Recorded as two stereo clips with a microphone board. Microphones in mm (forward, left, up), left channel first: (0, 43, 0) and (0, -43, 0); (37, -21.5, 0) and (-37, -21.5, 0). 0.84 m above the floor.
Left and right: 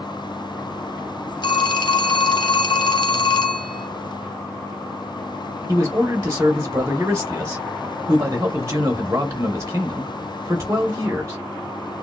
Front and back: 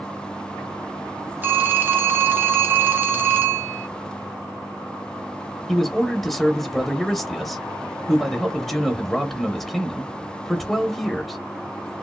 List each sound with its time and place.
1.4 s a phone ringing: 115° left, 0.7 m
5.7 s a man speaking: 85° right, 0.8 m